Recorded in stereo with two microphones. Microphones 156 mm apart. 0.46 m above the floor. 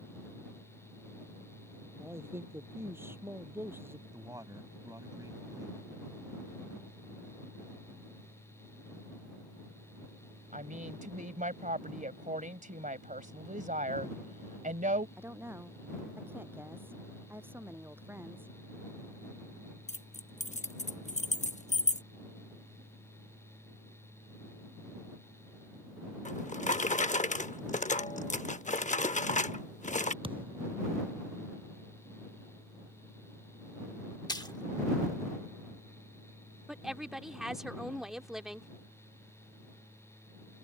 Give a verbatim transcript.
I think a few small doses of the water brought great relief. I mean, to leave my property according to my personal desire, and no... I don't know. I can't guess. I have so many old friends. But everybody has her own way of living.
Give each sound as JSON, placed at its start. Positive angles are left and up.
{"t": 2.0, "sound": "a man speaking", "side_deg": -15}
{"t": 4.1, "sound": "a man speaking", "side_deg": -25}
{"t": 10.5, "sound": "a woman speaking", "side_deg": -55}
{"t": 15.2, "sound": "a woman speaking", "side_deg": -15}
{"t": 19.9, "sound": "keys jangling", "side_deg": 50}
{"t": 26.2, "sound": "a drawer", "side_deg": 50}
{"t": 30.2, "sound": "a thud", "side_deg": -35}
{"t": 34.3, "sound": "a splash", "side_deg": 25}
{"t": 36.7, "sound": "a woman speaking", "side_deg": -5}